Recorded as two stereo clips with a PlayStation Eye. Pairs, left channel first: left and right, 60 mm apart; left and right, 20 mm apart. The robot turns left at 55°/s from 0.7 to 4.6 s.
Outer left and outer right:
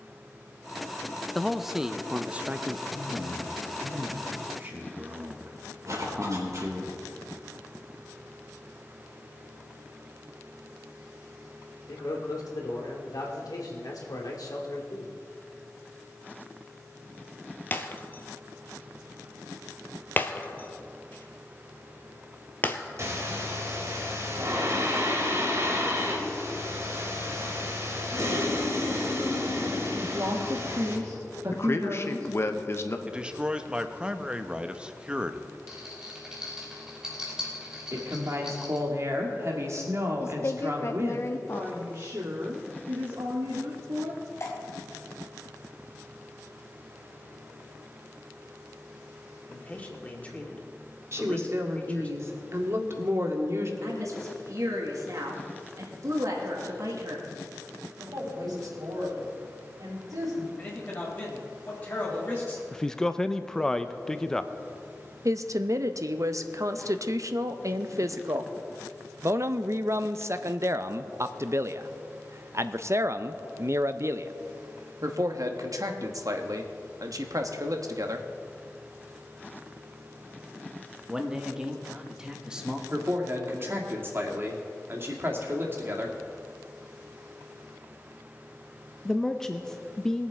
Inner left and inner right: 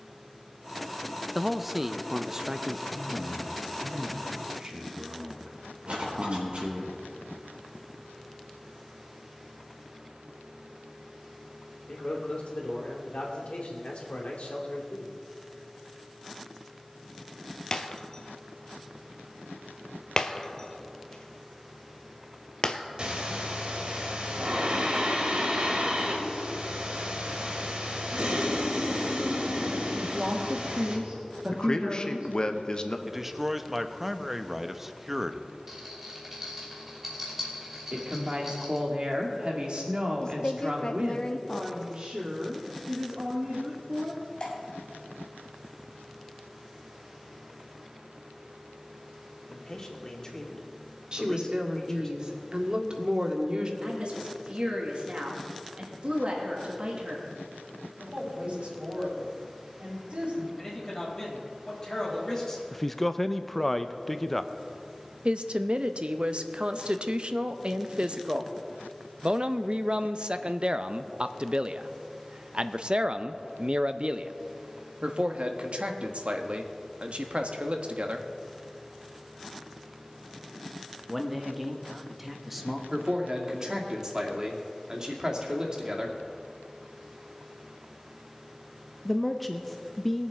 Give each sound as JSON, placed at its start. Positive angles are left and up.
{"t": 1.4, "sound": "a man speaking", "side_deg": 0, "distance_m": 0.5}
{"t": 2.9, "sound": "a man speaking", "azimuth_deg": 50, "distance_m": 1.0}
{"t": 5.9, "sound": "a zipper", "side_deg": -55, "distance_m": 4.0}
{"t": 11.9, "sound": "a man speaking", "side_deg": 80, "distance_m": 2.5}
{"t": 17.7, "sound": "breaking glass", "side_deg": 35, "distance_m": 1.0}
{"t": 23.0, "sound": "breathing", "side_deg": -50, "distance_m": 2.0}
{"t": 30.0, "sound": "a woman speaking", "side_deg": -60, "distance_m": 1.2}
{"t": 31.5, "sound": "a man speaking", "side_deg": 40, "distance_m": 0.9}
{"t": 33.1, "sound": "a man speaking", "side_deg": -15, "distance_m": 0.7}
{"t": 35.7, "sound": "a rattle", "side_deg": -10, "distance_m": 3.0}
{"t": 37.9, "sound": "a woman speaking", "side_deg": -50, "distance_m": 1.8}
{"t": 40.2, "sound": "a woman speaking", "side_deg": 45, "distance_m": 0.5}
{"t": 41.5, "sound": "a woman speaking", "side_deg": -65, "distance_m": 1.8}
{"t": 44.4, "sound": "dripping", "side_deg": 45, "distance_m": 3.5}
{"t": 49.5, "sound": "a man speaking", "side_deg": 25, "distance_m": 1.9}
{"t": 51.1, "sound": "a woman speaking", "side_deg": -50, "distance_m": 1.7}
{"t": 53.8, "sound": "a woman speaking", "side_deg": -60, "distance_m": 1.6}
{"t": 58.0, "sound": "a woman speaking", "side_deg": -80, "distance_m": 4.0}
{"t": 60.6, "sound": "a man speaking", "side_deg": 25, "distance_m": 5.0}
{"t": 62.7, "sound": "a man speaking", "side_deg": 10, "distance_m": 0.5}
{"t": 65.2, "sound": "a woman speaking", "side_deg": -60, "distance_m": 0.7}
{"t": 69.2, "sound": "a man speaking", "side_deg": -50, "distance_m": 0.5}
{"t": 75.0, "sound": "a man speaking", "side_deg": -65, "distance_m": 1.2}
{"t": 81.1, "sound": "a man speaking", "side_deg": -10, "distance_m": 1.0}
{"t": 82.9, "sound": "a man speaking", "side_deg": -40, "distance_m": 2.0}
{"t": 89.0, "sound": "a woman speaking", "side_deg": 5, "distance_m": 0.6}